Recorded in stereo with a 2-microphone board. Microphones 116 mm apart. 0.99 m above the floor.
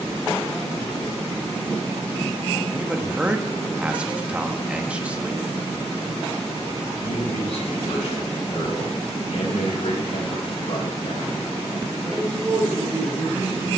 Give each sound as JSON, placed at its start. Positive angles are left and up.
{"t": 2.7, "sound": "a man speaking", "side_deg": -10, "distance_m": 1.5}
{"t": 7.0, "sound": "a man speaking", "side_deg": 75, "distance_m": 5.0}
{"t": 12.0, "sound": "a man speaking", "side_deg": -20, "distance_m": 4.0}